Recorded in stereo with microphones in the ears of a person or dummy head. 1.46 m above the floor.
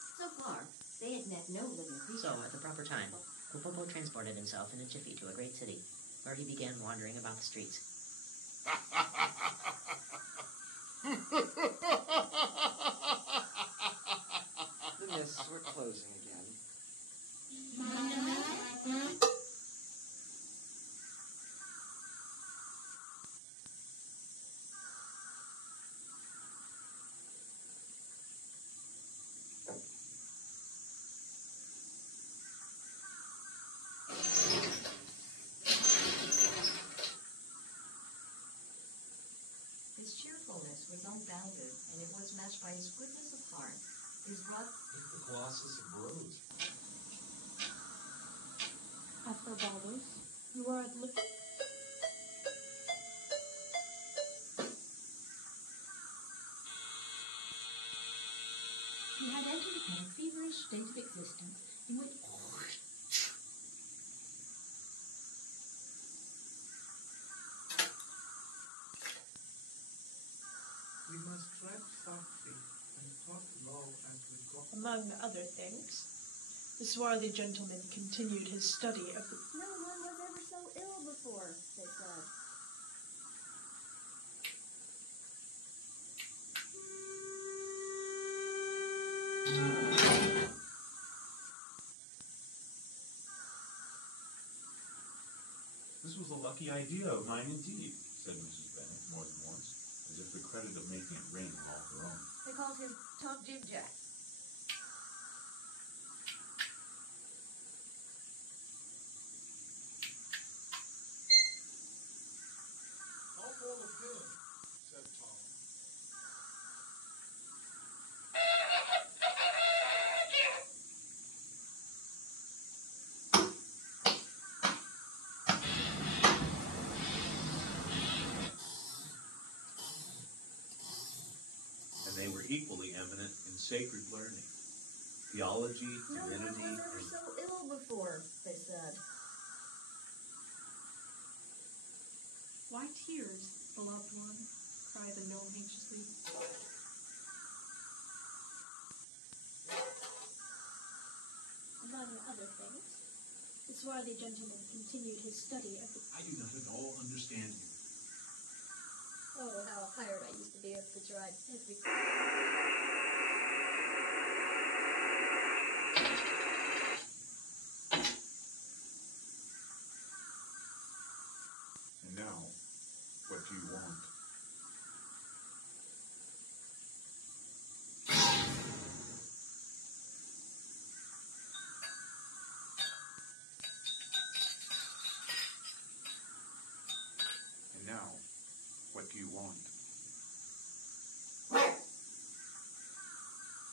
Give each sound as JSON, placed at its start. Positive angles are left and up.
{"t": 0.1, "sound": "a woman speaking", "side_deg": 70, "distance_m": 1.2}
{"t": 2.2, "sound": "a man speaking", "side_deg": -65, "distance_m": 0.8}
{"t": 8.7, "sound": "laughter", "side_deg": -5, "distance_m": 0.5}
{"t": 15.0, "sound": "a man speaking", "side_deg": -25, "distance_m": 0.6}
{"t": 17.5, "sound": "a cupboard door", "side_deg": 30, "distance_m": 1.6}
{"t": 19.2, "sound": "a bell", "side_deg": -25, "distance_m": 1.0}
{"t": 29.7, "sound": "knocking", "side_deg": 5, "distance_m": 1.5}
{"t": 34.1, "sound": "dishes clattering", "side_deg": 60, "distance_m": 2.0}
{"t": 40.0, "sound": "a woman speaking", "side_deg": 60, "distance_m": 1.9}
{"t": 44.9, "sound": "a man speaking", "side_deg": 25, "distance_m": 2.5}
{"t": 46.5, "sound": "ticking", "side_deg": -60, "distance_m": 0.8}
{"t": 49.2, "sound": "a woman speaking", "side_deg": -15, "distance_m": 0.8}
{"t": 51.2, "sound": "a ringtone", "side_deg": 55, "distance_m": 2.0}
{"t": 54.6, "sound": "a snare drum", "side_deg": -10, "distance_m": 1.4}
{"t": 56.7, "sound": "a buzzer", "side_deg": 75, "distance_m": 0.9}
{"t": 59.2, "sound": "a woman speaking", "side_deg": 70, "distance_m": 1.9}
{"t": 62.2, "sound": "throat clearing", "side_deg": -50, "distance_m": 1.3}
{"t": 67.7, "sound": "crushing", "side_deg": 70, "distance_m": 1.3}
{"t": 71.1, "sound": "a man speaking", "side_deg": 60, "distance_m": 2.0}
{"t": 74.7, "sound": "a woman speaking", "side_deg": -65, "distance_m": 0.8}
{"t": 79.5, "sound": "a woman speaking", "side_deg": 10, "distance_m": 0.5}
{"t": 84.4, "sound": "cutlery clinking", "side_deg": -30, "distance_m": 1.2}
{"t": 86.7, "sound": "a flute", "side_deg": 30, "distance_m": 0.5}
{"t": 89.5, "sound": "a door slam", "side_deg": 55, "distance_m": 1.3}
{"t": 96.0, "sound": "a man speaking", "side_deg": 70, "distance_m": 0.8}
{"t": 102.5, "sound": "a woman speaking", "side_deg": -55, "distance_m": 0.9}
{"t": 104.7, "sound": "cutlery clinking", "side_deg": -65, "distance_m": 1.3}
{"t": 111.3, "sound": "a violin", "side_deg": 10, "distance_m": 1.7}
{"t": 113.4, "sound": "a man speaking", "side_deg": 40, "distance_m": 1.9}
{"t": 118.3, "sound": "a scream", "side_deg": 60, "distance_m": 1.6}
{"t": 123.3, "sound": "a clap", "side_deg": -30, "distance_m": 0.9}
{"t": 125.6, "sound": "a bird", "side_deg": 40, "distance_m": 2.5}
{"t": 128.6, "sound": "cutlery clinking", "side_deg": 25, "distance_m": 2.0}
{"t": 132.1, "sound": "a man speaking", "side_deg": -15, "distance_m": 1.0}
{"t": 136.1, "sound": "a woman speaking", "side_deg": -40, "distance_m": 0.8}
{"t": 142.7, "sound": "a woman speaking", "side_deg": -85, "distance_m": 0.6}
{"t": 146.3, "sound": "dishes clattering", "side_deg": 40, "distance_m": 1.0}
{"t": 151.8, "sound": "a woman speaking", "side_deg": 55, "distance_m": 1.6}
{"t": 156.1, "sound": "a man speaking", "side_deg": 55, "distance_m": 1.9}
{"t": 159.3, "sound": "a woman speaking", "side_deg": -5, "distance_m": 0.6}
{"t": 161.8, "sound": "a buzzer", "side_deg": 50, "distance_m": 1.5}
{"t": 166.0, "sound": "a dropped coin", "side_deg": 10, "distance_m": 2.0}
{"t": 172.0, "sound": "a man speaking", "side_deg": 55, "distance_m": 1.2}
{"t": 178.1, "sound": "an explosion", "side_deg": 25, "distance_m": 3.0}
{"t": 181.5, "sound": "a clink", "side_deg": 10, "distance_m": 1.8}
{"t": 187.7, "sound": "a man speaking", "side_deg": -65, "distance_m": 0.6}
{"t": 191.5, "sound": "a dog barking", "side_deg": 30, "distance_m": 2.5}